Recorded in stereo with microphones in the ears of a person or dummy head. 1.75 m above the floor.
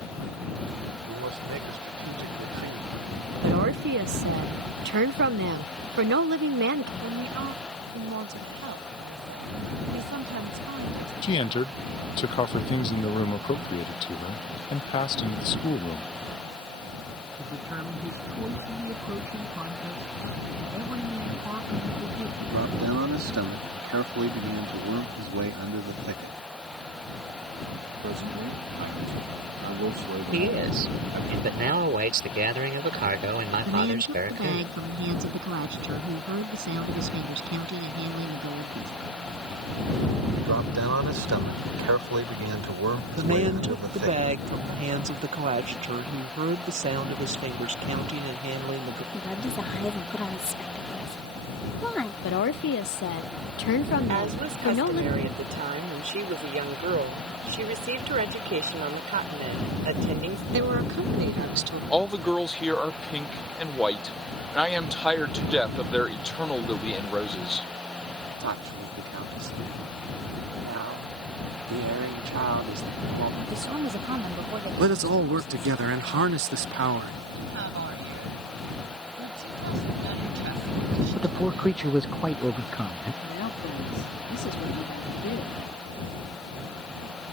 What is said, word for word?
We must make a strategic retreat. But Orpheus said, turn from them, for no living man can. When we are in want of help, we sometimes find it. She entered, took off her things in the room appropriated to her, and passed into the schoolroom. To determine his choice in the approaching contest, every man fought into the group. Dropped down on his stomach, carefully began to worm his way under the thicket. Presently, I will slay the He is, and but now awaits the gathering of a cargo in my the father's barracoon. The man took the bag from the hands of the coadjutor, who heard the sound of his fingers counting and handling the gold piece. Dropped down on his stomach, carefully began to worm his way under the thicket. The man took the bag from the hands of the coadjutor, who heard the sound of his fingers counting and handling the gold. He rubbed his eyes and put on his spectacles. Why? But Orpheus said, turn from them. As was customary at the time when she was a young girl, she received her education on the continent, attending... They were accompanied, I was told. All the girls here are pink and white, and I am tired to death of their eternal lily and roses. Touched with the Countess. Now, the erring child is the moment. The storm is upon them before they... Let us all work together and harness this power. The poor creature was quite overcome.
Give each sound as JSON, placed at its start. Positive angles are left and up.
{"t": 1.1, "sound": "a man speaking", "side_deg": -75}
{"t": 3.4, "sound": "a woman speaking", "side_deg": -60}
{"t": 7.0, "sound": "a woman speaking", "side_deg": -70}
{"t": 11.2, "sound": "a man speaking", "side_deg": 25}
{"t": 17.4, "sound": "a man speaking", "side_deg": -15}
{"t": 22.4, "sound": "a man speaking", "side_deg": -80}
{"t": 28.0, "sound": "a man speaking", "side_deg": -50}
{"t": 30.3, "sound": "a man speaking", "side_deg": -50}
{"t": 33.6, "sound": "a woman speaking", "side_deg": -65}
{"t": 40.4, "sound": "a man speaking", "side_deg": -80}
{"t": 43.2, "sound": "a woman speaking", "side_deg": -35}
{"t": 49.1, "sound": "a woman speaking", "side_deg": 5}
{"t": 52.2, "sound": "a woman speaking", "side_deg": 55}
{"t": 54.1, "sound": "a woman speaking", "side_deg": -40}
{"t": 60.5, "sound": "a woman speaking", "side_deg": -65}
{"t": 61.9, "sound": "a man speaking", "side_deg": 0}
{"t": 68.4, "sound": "a woman speaking", "side_deg": -75}
{"t": 73.4, "sound": "a woman speaking", "side_deg": -20}
{"t": 74.8, "sound": "a man speaking", "side_deg": -65}
{"t": 77.3, "sound": "a woman speaking", "side_deg": -70}
{"t": 81.2, "sound": "a man speaking", "side_deg": 0}
{"t": 83.2, "sound": "a woman speaking", "side_deg": 50}